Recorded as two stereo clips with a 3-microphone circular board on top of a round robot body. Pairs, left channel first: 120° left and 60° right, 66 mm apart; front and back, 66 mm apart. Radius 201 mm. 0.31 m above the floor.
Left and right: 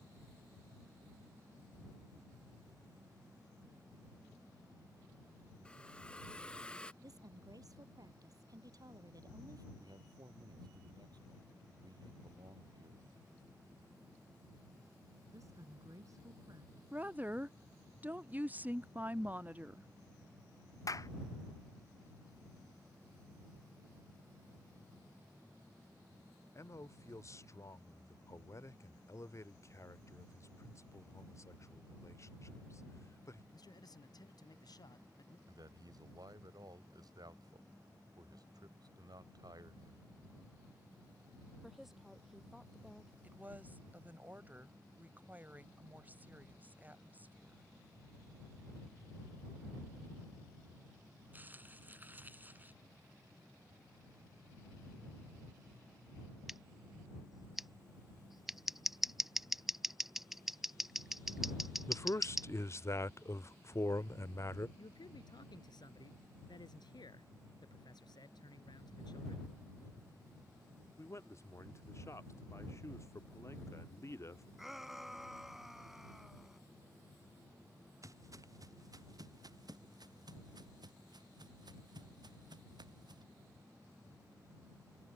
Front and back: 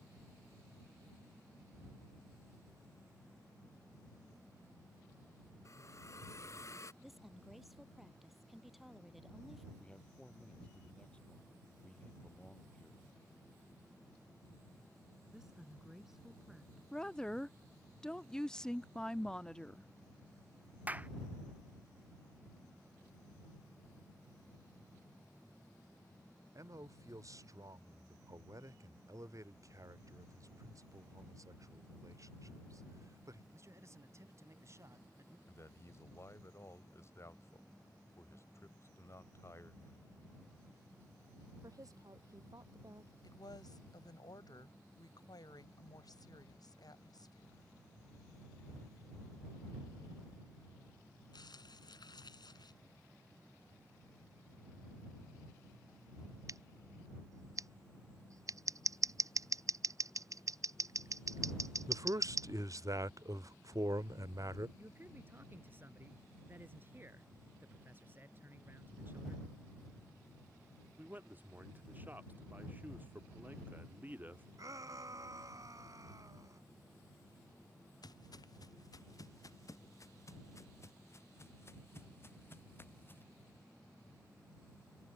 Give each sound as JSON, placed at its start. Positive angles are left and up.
{"t": 5.7, "sound": "a hiss", "azimuth_deg": 45}
{"t": 7.0, "sound": "a woman speaking", "azimuth_deg": -90}
{"t": 9.8, "sound": "a man speaking", "azimuth_deg": -75}
{"t": 15.3, "sound": "a woman speaking", "azimuth_deg": -95}
{"t": 16.9, "sound": "a woman speaking", "azimuth_deg": -65}
{"t": 20.9, "sound": "a clap", "azimuth_deg": 120}
{"t": 26.6, "sound": "a man speaking", "azimuth_deg": 155}
{"t": 33.5, "sound": "a man speaking", "azimuth_deg": 135}
{"t": 35.5, "sound": "a man speaking", "azimuth_deg": -45}
{"t": 41.6, "sound": "a woman speaking", "azimuth_deg": -145}
{"t": 43.2, "sound": "a woman speaking", "azimuth_deg": 5}
{"t": 51.3, "sound": "crumpling", "azimuth_deg": 5}
{"t": 56.5, "sound": "scissors", "azimuth_deg": -145}
{"t": 61.9, "sound": "a man speaking", "azimuth_deg": 160}
{"t": 64.8, "sound": "a man speaking", "azimuth_deg": 120}
{"t": 71.0, "sound": "a man speaking", "azimuth_deg": 130}
{"t": 74.6, "sound": "a shout", "azimuth_deg": -145}
{"t": 78.0, "sound": "footsteps", "azimuth_deg": -20}